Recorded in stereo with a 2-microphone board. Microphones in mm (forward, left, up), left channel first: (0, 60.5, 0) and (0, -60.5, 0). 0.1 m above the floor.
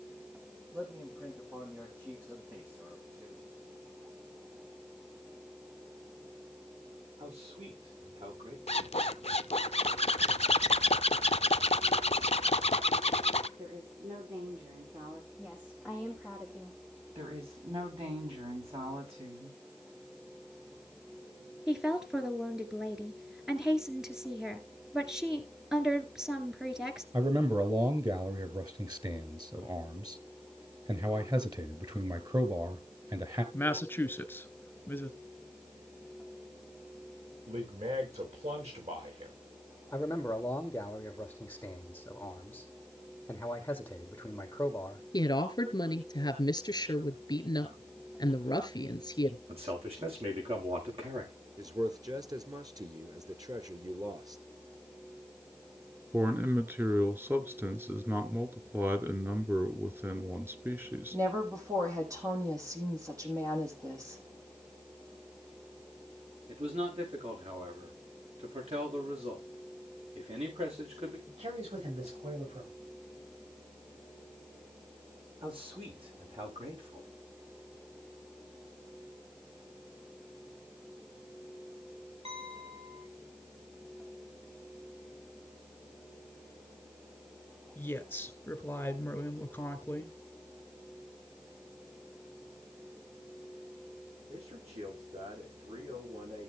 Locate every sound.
0.7 s a man speaking: 20° right (ahead or behind), 6 m
7.2 s a man speaking: 70° right (ahead or behind), 9.5 m
8.7 s a zipper: 75° left (ahead or behind), 0.5 m
13.6 s a woman speaking: 65° right (ahead or behind), 8 m
15.4 s a woman speaking: 10° right (ahead or behind), 6.5 m
17.1 s a woman speaking: 65° right (ahead or behind), 9.5 m
21.7 s a woman speaking: 5° right (ahead or behind), 1.8 m
27.1 s a man speaking: 40° right (ahead or behind), 1.7 m
33.5 s a woman speaking: 20° left (ahead or behind), 1.1 m
37.5 s a man speaking: 80° right, 6.5 m
39.9 s a man speaking: 15° left (ahead or behind), 3.5 m
45.1 s a woman speaking: 40° left (ahead or behind), 1.8 m
49.5 s a man speaking: 60° right (ahead or behind), 7 m
51.6 s a man speaking: 35° right (ahead or behind), 1.5 m
56.1 s a man speaking: 20° right (ahead or behind), 1.2 m
61.1 s a woman speaking: 30° right (ahead or behind), 5 m
66.5 s a man speaking: 65° right (ahead or behind), 7.5 m
71.3 s a man speaking: 80° right, 9.5 m
75.4 s a man speaking: 55° right (ahead or behind), 7 m
82.2 s a clink: 80° right, 9.5 m
87.8 s a woman speaking: 15° left (ahead or behind), 1.4 m
94.3 s a man speaking: 75° right (ahead or behind), 7 m